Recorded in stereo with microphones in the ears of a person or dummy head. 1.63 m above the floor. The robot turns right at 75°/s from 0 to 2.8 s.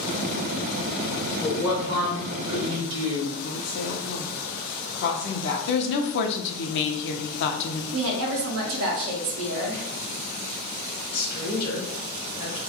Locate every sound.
1.4 s a woman speaking: 170° left, 1.1 m; by 3.3 s 85° right, 1.1 m
3.4 s a woman speaking: 55° left (ahead or behind), 0.5 m
5.7 s a woman speaking: 65° left (ahead or behind), 0.5 m
7.9 s a woman speaking: 55° right (ahead or behind), 0.6 m
11.1 s a woman speaking: 55° left (ahead or behind), 1.1 m